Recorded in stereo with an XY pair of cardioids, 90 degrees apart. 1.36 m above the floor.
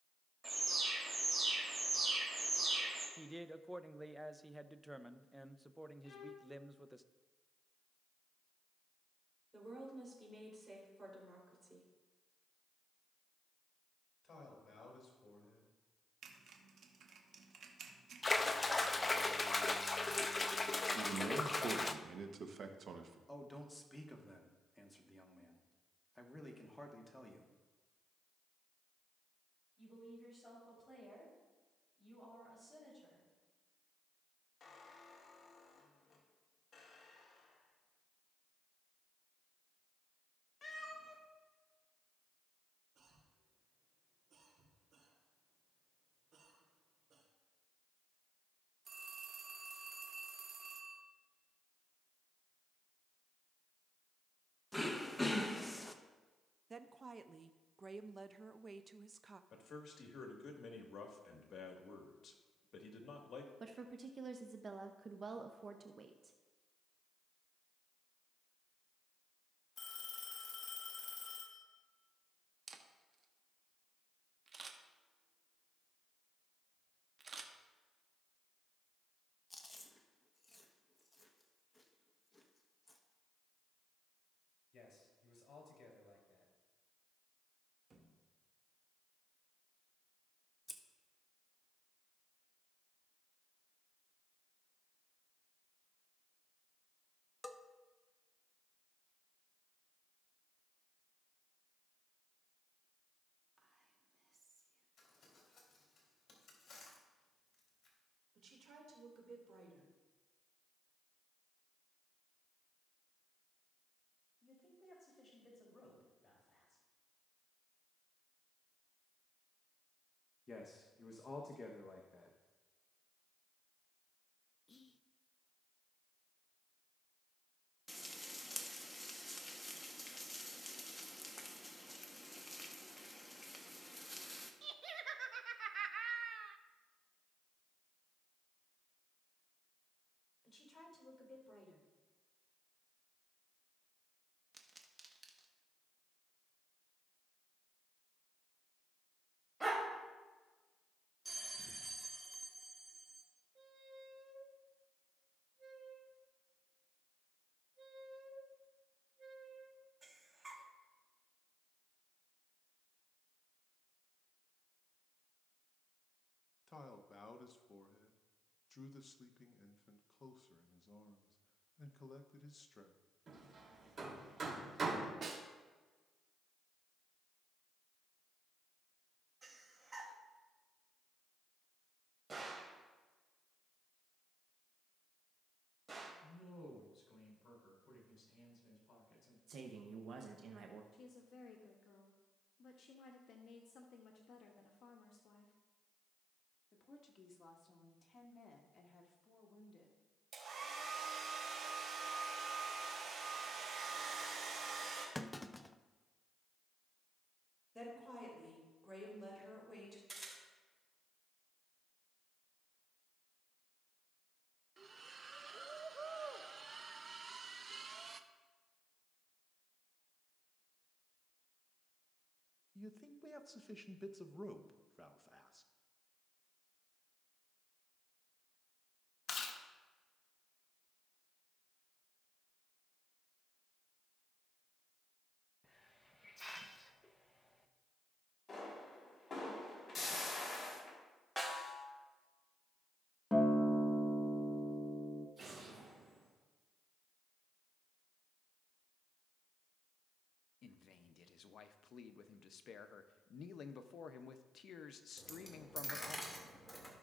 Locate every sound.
0.4 s an alarm: 30° right, 3 m
3.2 s a man speaking: 10° right, 0.6 m
6.0 s a violin: 50° left, 1.5 m
9.5 s a woman speaking: 25° right, 3.5 m
14.2 s a man speaking: 55° left, 3 m
16.2 s typing on a keyboard: 70° right, 1.2 m
18.2 s a splash: 25° left, 0.7 m
20.9 s a man speaking: 60° right, 1.0 m
23.3 s a man speaking: 5° left, 1.4 m
29.8 s a woman speaking: 5° left, 4 m
34.6 s a squeak: 50° left, 1.4 m
40.6 s a cat meowing: 40° left, 1.9 m
43.0 s a cough: 70° right, 4.5 m
48.9 s a phone ringing: 55° right, 2.5 m
54.7 s throat clearing: 5° left, 0.9 m
56.7 s a woman speaking: 40° right, 0.5 m
59.5 s a man speaking: 60° left, 1.7 m
63.6 s a woman speaking: 45° right, 0.6 m
69.8 s a phone ringing: 40° left, 2.5 m
72.7 s a camera shutter: 45° right, 1.0 m
79.5 s chewing: 10° left, 1.2 m
84.7 s a man speaking: 65° left, 3.5 m
87.9 s a thud: 35° right, 2 m
90.7 s scissors: 5° right, 1.1 m
97.4 s a bell: 15° left, 0.8 m
103.6 s whispering: 40° right, 3 m
105.0 s crumpling: 50° left, 3 m
108.3 s a woman speaking: 70° right, 2.5 m
114.4 s a man speaking: 25° left, 3.5 m
120.5 s a man speaking: 35° left, 1.1 m
124.7 s whispering: 25° left, 0.7 m
127.9 s frying: 5° left, 1.1 m
134.6 s laughter: 60° right, 0.9 m
140.4 s a woman speaking: 20° left, 4 m
144.5 s a pop: 30° right, 1.3 m
149.6 s a dog barking: 20° right, 3 m
151.2 s a bell: 15° right, 1.4 m
153.6 s a squeak: 50° right, 3 m
160.0 s breathing: 30° right, 1.3 m
166.7 s a man speaking: 35° left, 0.9 m
173.3 s hammering: 45° right, 3 m
175.2 s a snare drum: 55° right, 2.5 m
179.4 s breathing: 35° right, 1.7 m
182.3 s a gunshot: 35° right, 3 m
186.2 s a man speaking: 50° left, 4 m
189.5 s a man speaking: 65° right, 0.8 m
190.9 s a woman speaking: 70° left, 0.9 m
196.7 s a woman speaking: 40° left, 2.0 m
200.3 s a hair dryer: 70° right, 3.5 m
205.2 s a clunk: 10° left, 0.5 m
207.8 s a woman speaking: straight ahead, 3 m
210.1 s a camera shutter: 25° right, 4 m
214.8 s a splash: 45° right, 0.6 m
222.8 s a man speaking: straight ahead, 1.0 m
229.3 s chewing: 55° left, 1.1 m
235.6 s a hiss: 5° left, 0.8 m
238.5 s a pop: 30° left, 4.5 m
239.9 s frying: 45° left, 4 m
241.4 s a snare drum: 5° right, 2 m
243.3 s a guitar: 5° left, 1.5 m
245.4 s an explosion: 40° right, 3.5 m
250.6 s a man speaking: 65° left, 0.6 m
255.2 s a dropped coin: straight ahead, 2 m